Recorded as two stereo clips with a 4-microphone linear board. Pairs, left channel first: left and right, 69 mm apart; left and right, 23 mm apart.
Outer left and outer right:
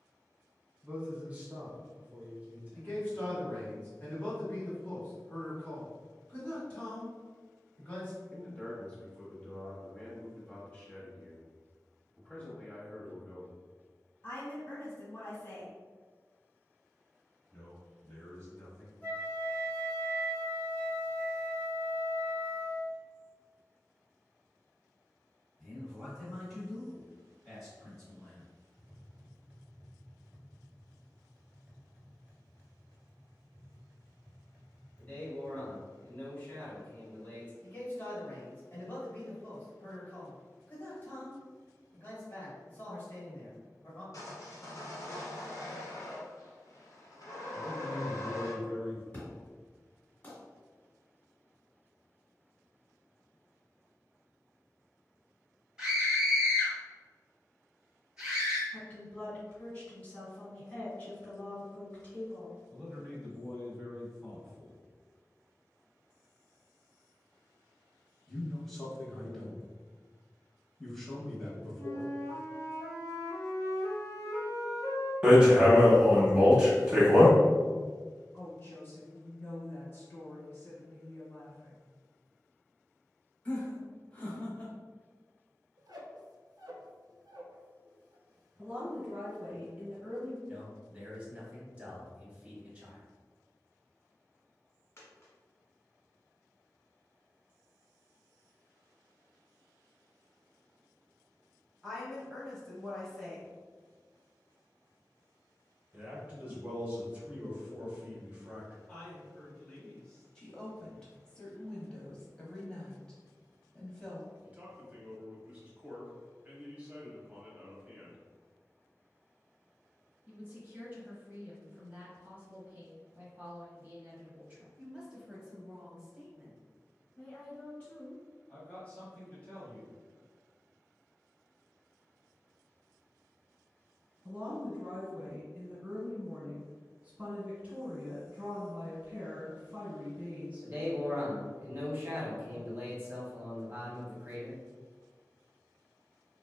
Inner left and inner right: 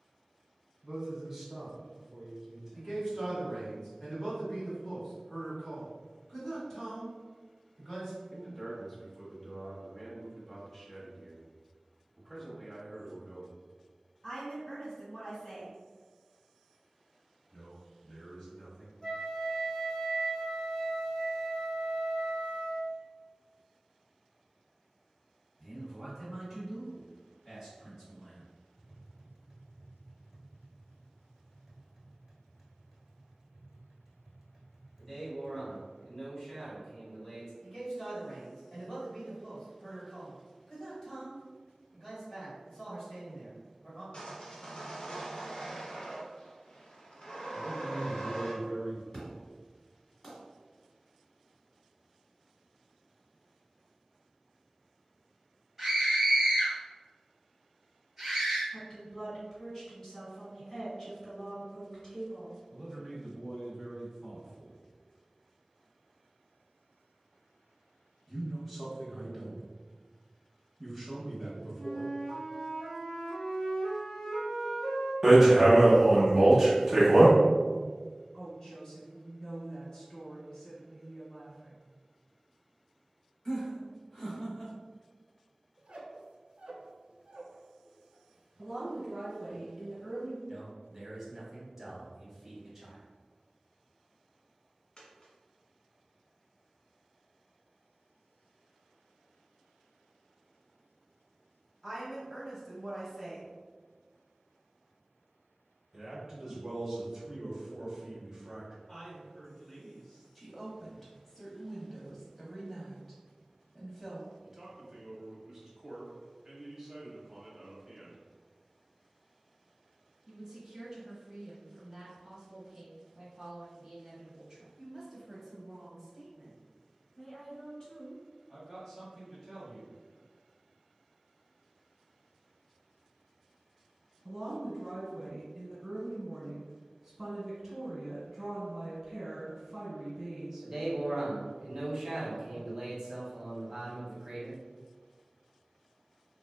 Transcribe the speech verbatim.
Moses he stopped before he came. He gave Star the reins, and about to beat the post, heard her call, "Good luck, Tom." He glanced in the darkness before the dawn. The man moved about the shed again, and presently I heard her go, "I am in earnest in what I say." "No, there is nothing." "Then what am I to do?" asked Prince Milan. The day wore on, and no shadow came the lace. He gave Star the reins, and above the beat of post, heard her call, "Good luck, Tom." He glanced back and saw her standing there, her arm. Captain Blood perched himself on the edge of the log oak table. Let her made the boy very thoughtful. You know something I don't. You've shown me that before. Hammer on mulch, take one. Oh, Joseph, you know that story, said Amelia, laughing. Along the driveway in the early... No, there is nothing dull in feeding a child. I am in earnest in what I say. It acted as well as a three or four feet refractor. I have heard ladies. She opened certain windows every night and felt. He talked the thing over with Missus Cork, and they decided upon it out of hand. You would secure to her freedom from that possible pain by following the inevitable trail. You must have heard some wrong statement. May I go too? I've got something to tell you. Along the driveway in the early morning spun a Victoria drawn by a pair of fiery bays. The day wore on, and no shadow came to lay itself along the bottom of the crater.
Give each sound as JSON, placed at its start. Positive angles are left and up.
{"t": 0.8, "sound": "a man speaking", "side_deg": -20, "distance_m": 1.3}
{"t": 2.7, "sound": "a man speaking", "side_deg": 20, "distance_m": 1.5}
{"t": 8.3, "sound": "a man speaking", "side_deg": 25, "distance_m": 1.1}
{"t": 14.2, "sound": "a woman speaking", "side_deg": 35, "distance_m": 1.9}
{"t": 17.5, "sound": "a man speaking", "side_deg": 25, "distance_m": 1.7}
{"t": 19.0, "sound": "a flute", "side_deg": 30, "distance_m": 0.8}
{"t": 25.6, "sound": "a man speaking", "side_deg": 5, "distance_m": 1.6}
{"t": 28.8, "sound": "tapping", "side_deg": -15, "distance_m": 1.0}
{"t": 35.0, "sound": "a man speaking", "side_deg": 25, "distance_m": 1.8}
{"t": 37.6, "sound": "a man speaking", "side_deg": 30, "distance_m": 1.8}
{"t": 44.1, "sound": "sawing", "side_deg": 55, "distance_m": 0.8}
{"t": 47.5, "sound": "a man speaking", "side_deg": 35, "distance_m": 1.5}
{"t": 49.1, "sound": "an explosion", "side_deg": 30, "distance_m": 1.9}
{"t": 55.8, "sound": "a scream", "side_deg": -10, "distance_m": 1.8}
{"t": 58.7, "sound": "a woman speaking", "side_deg": 20, "distance_m": 1.9}
{"t": 62.7, "sound": "a man speaking", "side_deg": 10, "distance_m": 1.2}
{"t": 68.3, "sound": "a man speaking", "side_deg": 5, "distance_m": 1.0}
{"t": 71.8, "sound": "a flute", "side_deg": 55, "distance_m": 1.0}
{"t": 75.2, "sound": "hammering", "side_deg": -10, "distance_m": 0.9}
{"t": 78.3, "sound": "a woman speaking", "side_deg": 40, "distance_m": 1.8}
{"t": 83.5, "sound": "laughter", "side_deg": 20, "distance_m": 1.1}
{"t": 85.8, "sound": "a squeak", "side_deg": -65, "distance_m": 0.6}
{"t": 88.6, "sound": "a woman speaking", "side_deg": -20, "distance_m": 1.6}
{"t": 90.5, "sound": "a man speaking", "side_deg": -15, "distance_m": 1.0}
{"t": 95.0, "sound": "a dropped coin", "side_deg": 45, "distance_m": 1.1}
{"t": 101.8, "sound": "a woman speaking", "side_deg": 5, "distance_m": 1.0}
{"t": 105.9, "sound": "a man speaking", "side_deg": -20, "distance_m": 1.0}
{"t": 108.9, "sound": "a woman speaking", "side_deg": 15, "distance_m": 1.8}
{"t": 110.3, "sound": "a woman speaking", "side_deg": 15, "distance_m": 1.0}
{"t": 114.4, "sound": "a man speaking", "side_deg": -20, "distance_m": 1.0}
{"t": 120.3, "sound": "a woman speaking", "side_deg": -25, "distance_m": 1.4}
{"t": 124.8, "sound": "a woman speaking", "side_deg": -10, "distance_m": 0.9}
{"t": 127.2, "sound": "a woman speaking", "side_deg": 20, "distance_m": 1.2}
{"t": 128.5, "sound": "a man speaking", "side_deg": 25, "distance_m": 1.5}
{"t": 134.2, "sound": "a woman speaking", "side_deg": -20, "distance_m": 1.4}
{"t": 140.6, "sound": "a man speaking", "side_deg": -30, "distance_m": 1.0}